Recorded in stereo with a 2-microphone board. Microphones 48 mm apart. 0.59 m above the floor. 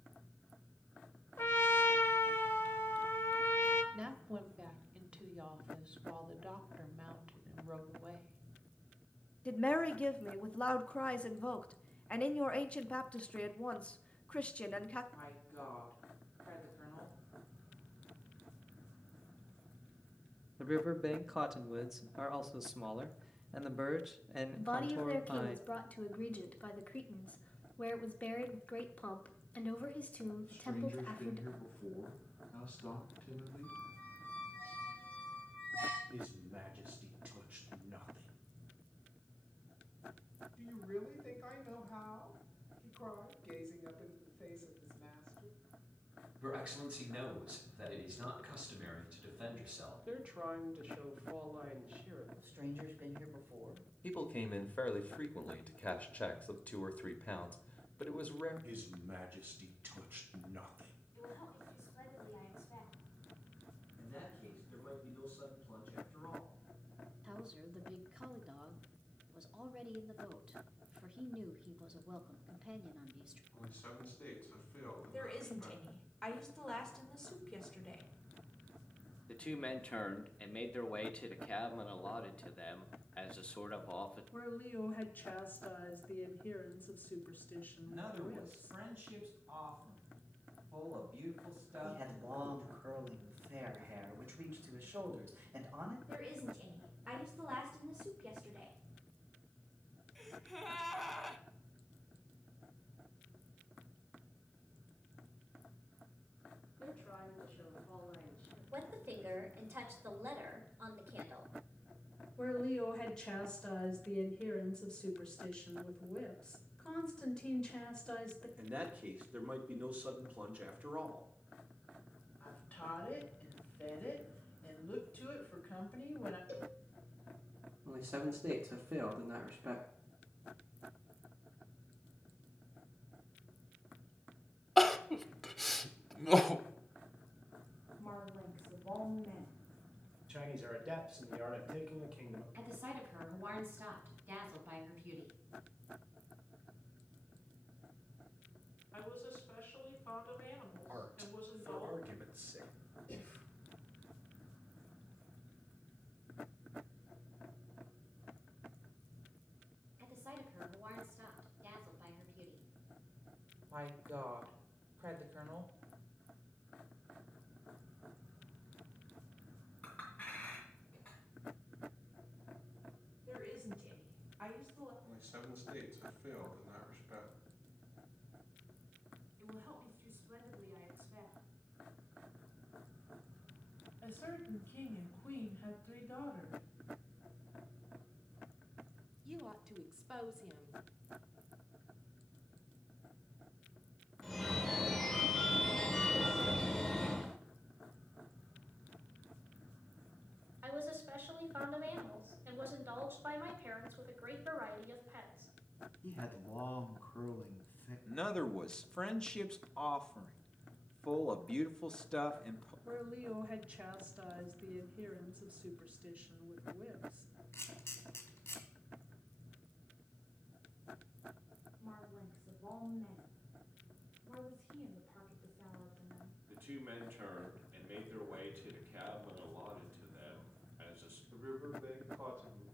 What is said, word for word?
Knapp went back into the office while the doctor mounted and rode away. Did Mary give me, with loud cries invoked, and in your ancient baptistry at once, Christian and Catholic? My God, cried the colonel. The riverbank cottonwoods are also smaller, and the birch and the body of their king was brought to Agrigent by the Cretans, where it was buried with great pomp, and over his tomb a temple to Aphrodite. Been here before? Asked Doc timidly. His Majesty touched nothing. Do you really think I know how? He cried, gazing up into the face of his master. Your Excellency knows that it is not customary to defend yourself. They're trying to show Fraulein Sheridan. Strangers been here before? People came in fairly frequently to cash checks of two or three pounds, but it was rare. His Majesty touched nothing. It will help me face splendidly, I expect. In that case, there might be no sudden plunge after all. Towser, the big collie dog, was already in the boat, for he knew he was a welcome companion on these trips. Only seven states have failed. There isn't any. I used the last in the soup yesterday. The two men turned and made their way to the cabin allotted to them as a sort of office, where Leo had chastised the adherents of superstition. Another was Friendship's Offering, full of beautiful stuff. He had long, curling, fair hair which reached to his shoulders, and on it there isn't any. I used the last in the soup yesterday. They're trying to show Fraulein. Wet the finger and touch the letter on the candle. Where Leo had chastised the adherents of superstition with whips, Constantine chastised the... In that case, there might be no sudden plunge after all. I've taught it and fed it and looked to it for company when I... Only seven states have failed in that respect. No. Marlinks of all men. Chinese are adepts in the art of taking the kingdom. At the sight of her, Houarn stopped, dazzled by her beauty. I was especially fond of animals. Art, and was for argument's sake. At the sight of her, Houarn stopped, dazzled by her beauty. My God, cried the colonel. Seven states have failed in that respect. It will help me through splendidly, I expect. A certain king and queen had three daughters. You ought to expose him. I was especially fond of animals, and was indulged by my parents with a great variety of pets. He had long, curling, thick... Another was Friendship's Offering, full of beautiful stuff and... Where Leo had chastised the adherents of superstition with whips. Marlinks of all men. Where was he in the park at this hour of the night? The two men turned and made their way to the cabin allotted to them as a riverbank cotton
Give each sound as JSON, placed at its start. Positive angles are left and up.
{"t": 1.4, "sound": "a trumpet", "side_deg": 65, "distance_m": 0.9}
{"t": 3.9, "sound": "a woman speaking", "side_deg": -20, "distance_m": 1.0}
{"t": 9.4, "sound": "a woman speaking", "side_deg": 25, "distance_m": 0.6}
{"t": 15.1, "sound": "a woman speaking", "side_deg": 40, "distance_m": 4.5}
{"t": 20.6, "sound": "a man speaking", "side_deg": -10, "distance_m": 0.7}
{"t": 24.6, "sound": "a woman speaking", "side_deg": 30, "distance_m": 1.1}
{"t": 30.4, "sound": "a man speaking", "side_deg": 25, "distance_m": 4.0}
{"t": 33.6, "sound": "a squeak", "side_deg": 25, "distance_m": 5.5}
{"t": 36.1, "sound": "a man speaking", "side_deg": -35, "distance_m": 1.0}
{"t": 40.6, "sound": "a woman speaking", "side_deg": 10, "distance_m": 2.5}
{"t": 46.4, "sound": "a man speaking", "side_deg": -30, "distance_m": 3.5}
{"t": 50.1, "sound": "a woman speaking", "side_deg": -30, "distance_m": 1.6}
{"t": 52.4, "sound": "a man speaking", "side_deg": -65, "distance_m": 2.5}
{"t": 54.0, "sound": "a man speaking", "side_deg": 30, "distance_m": 1.0}
{"t": 58.6, "sound": "a man speaking", "side_deg": -50, "distance_m": 2.5}
{"t": 61.1, "sound": "a woman speaking", "side_deg": 65, "distance_m": 4.0}
{"t": 64.0, "sound": "a man speaking", "side_deg": 35, "distance_m": 4.5}
{"t": 67.2, "sound": "a woman speaking", "side_deg": -20, "distance_m": 1.1}
{"t": 73.5, "sound": "a man speaking", "side_deg": 25, "distance_m": 5.0}
{"t": 75.1, "sound": "a woman speaking", "side_deg": 5, "distance_m": 2.0}
{"t": 79.3, "sound": "a man speaking", "side_deg": 20, "distance_m": 0.9}
{"t": 84.3, "sound": "a woman speaking", "side_deg": 40, "distance_m": 1.3}
{"t": 87.8, "sound": "a man speaking", "side_deg": -40, "distance_m": 4.0}
{"t": 91.8, "sound": "a man speaking", "side_deg": -60, "distance_m": 2.5}
{"t": 96.1, "sound": "a woman speaking", "side_deg": -25, "distance_m": 2.0}
{"t": 100.2, "sound": "a gasp", "side_deg": 0, "distance_m": 0.7}
{"t": 106.8, "sound": "a woman speaking", "side_deg": 30, "distance_m": 5.0}
{"t": 108.7, "sound": "a woman speaking", "side_deg": -60, "distance_m": 2.5}
{"t": 112.4, "sound": "a woman speaking", "side_deg": 15, "distance_m": 2.5}
{"t": 118.6, "sound": "a man speaking", "side_deg": -35, "distance_m": 1.5}
{"t": 122.4, "sound": "a woman speaking", "side_deg": 25, "distance_m": 3.0}
{"t": 126.5, "sound": "a cowbell", "side_deg": -65, "distance_m": 3.5}
{"t": 127.8, "sound": "a man speaking", "side_deg": -55, "distance_m": 1.0}
{"t": 134.8, "sound": "crying", "side_deg": 5, "distance_m": 0.5}
{"t": 138.0, "sound": "a woman speaking", "side_deg": 25, "distance_m": 4.5}
{"t": 140.3, "sound": "a man speaking", "side_deg": -20, "distance_m": 1.7}
{"t": 142.5, "sound": "a woman speaking", "side_deg": -55, "distance_m": 3.5}
{"t": 148.9, "sound": "a woman speaking", "side_deg": 35, "distance_m": 4.5}
{"t": 150.9, "sound": "a man speaking", "side_deg": -50, "distance_m": 1.6}
{"t": 153.1, "sound": "breathing", "side_deg": 30, "distance_m": 4.5}
{"t": 160.0, "sound": "a woman speaking", "side_deg": -60, "distance_m": 3.0}
{"t": 163.7, "sound": "a woman speaking", "side_deg": -55, "distance_m": 2.5}
{"t": 169.8, "sound": "a clink", "side_deg": 25, "distance_m": 3.0}
{"t": 173.3, "sound": "a woman speaking", "side_deg": -35, "distance_m": 2.5}
{"t": 175.0, "sound": "a man speaking", "side_deg": -55, "distance_m": 3.5}
{"t": 179.4, "sound": "a woman speaking", "side_deg": -55, "distance_m": 3.0}
{"t": 184.0, "sound": "a woman speaking", "side_deg": 40, "distance_m": 3.0}
{"t": 189.2, "sound": "a woman speaking", "side_deg": -15, "distance_m": 1.0}
{"t": 194.2, "sound": "a phone ringing", "side_deg": 0, "distance_m": 1.2}
{"t": 200.6, "sound": "a woman speaking", "side_deg": -55, "distance_m": 2.5}
{"t": 206.0, "sound": "a man speaking", "side_deg": 40, "distance_m": 1.6}
{"t": 208.1, "sound": "a man speaking", "side_deg": 15, "distance_m": 0.7}
{"t": 212.8, "sound": "a woman speaking", "side_deg": -35, "distance_m": 1.2}
{"t": 217.5, "sound": "a camera shutter", "side_deg": 70, "distance_m": 1.6}
{"t": 221.8, "sound": "a woman speaking", "side_deg": 10, "distance_m": 2.0}
{"t": 226.5, "sound": "a man speaking", "side_deg": -55, "distance_m": 3.5}
{"t": 231.3, "sound": "a man speaking", "side_deg": -60, "distance_m": 3.0}